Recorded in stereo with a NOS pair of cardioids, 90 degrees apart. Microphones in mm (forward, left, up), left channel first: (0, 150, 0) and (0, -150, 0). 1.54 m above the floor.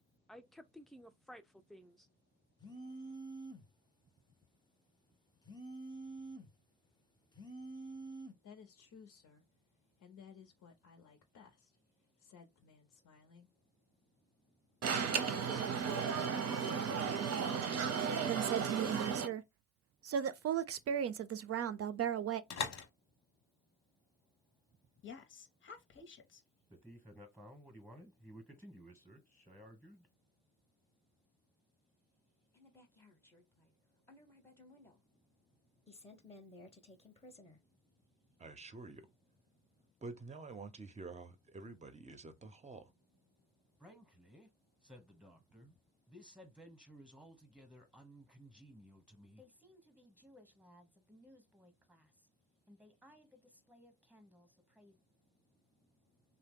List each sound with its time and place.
0.3 s a woman speaking: straight ahead, 0.5 m
2.6 s a phone buzzing: 15° left, 0.6 m
8.4 s a woman speaking: 70° left, 0.7 m
14.8 s an alarm: 55° right, 0.6 m
18.3 s a woman speaking: 55° right, 0.5 m
22.5 s a door slam: 65° left, 0.9 m
25.0 s a woman speaking: 40° left, 0.7 m
26.7 s a man speaking: 5° right, 0.9 m
32.5 s a woman speaking: 10° left, 0.8 m
35.9 s a woman speaking: 10° left, 0.7 m
38.4 s a man speaking: 25° right, 0.6 m
43.8 s a man speaking: 5° right, 1.0 m
49.4 s a woman speaking: 5° right, 0.9 m